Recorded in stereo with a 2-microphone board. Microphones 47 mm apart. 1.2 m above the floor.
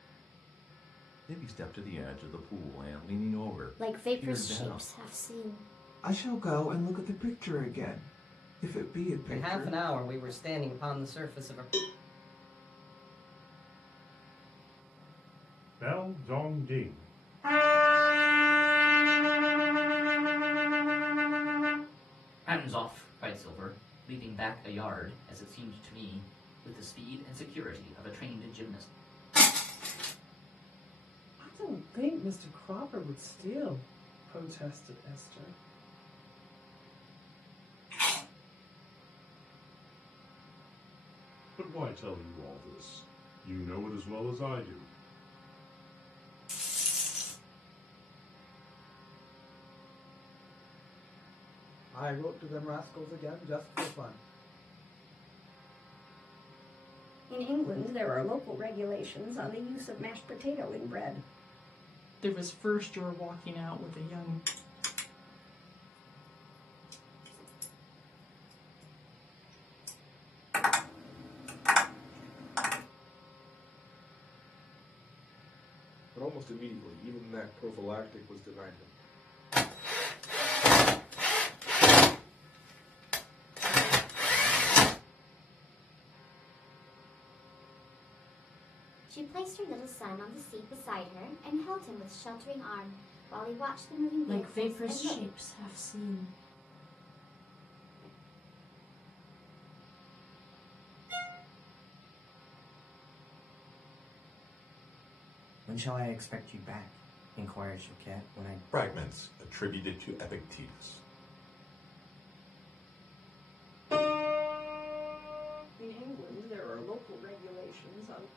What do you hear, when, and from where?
1.3 s a man speaking: 20° left (ahead or behind), 0.6 m
3.8 s a woman speaking: 20° right (ahead or behind), 0.6 m
6.0 s a woman speaking: 85° left, 1.1 m
9.3 s a man speaking: 10° right (ahead or behind), 0.7 m
11.7 s a cowbell: 60° left (ahead or behind), 0.6 m
15.8 s a man speaking: 45° right (ahead or behind), 1.0 m
17.4 s a trumpet: 70° right (ahead or behind), 1.1 m
22.5 s a man speaking: 15° left (ahead or behind), 1.3 m
29.4 s breaking glass: 20° left (ahead or behind), 0.6 m
31.4 s a woman speaking: 50° right (ahead or behind), 0.7 m
37.9 s chewing: 25° left (ahead or behind), 1.1 m
41.6 s a man speaking: 30° right (ahead or behind), 0.6 m
46.5 s a rattle: 10° right (ahead or behind), 0.6 m
51.9 s a man speaking: 35° left (ahead or behind), 0.6 m
53.8 s a snare drum: 65° right (ahead or behind), 1.7 m
57.3 s a woman speaking: 40° right (ahead or behind), 0.7 m
62.2 s a woman speaking: 20° left (ahead or behind), 0.5 m
64.5 s crushing: 85° left, 1.0 m
70.5 s tapping: 20° left (ahead or behind), 1.2 m
76.2 s a man speaking: 10° left (ahead or behind), 0.8 m
79.5 s a drill: 25° left (ahead or behind), 0.6 m
89.1 s a woman speaking: 10° left (ahead or behind), 1.1 m
94.3 s a woman speaking: 10° left (ahead or behind), 1.4 m
101.1 s a violin: 50° right (ahead or behind), 0.7 m
105.7 s a man speaking: 70° right (ahead or behind), 0.7 m
108.7 s a man speaking: 75° left (ahead or behind), 0.6 m
113.9 s a piano: 65° right (ahead or behind), 1.1 m
115.8 s a woman speaking: 75° right (ahead or behind), 1.3 m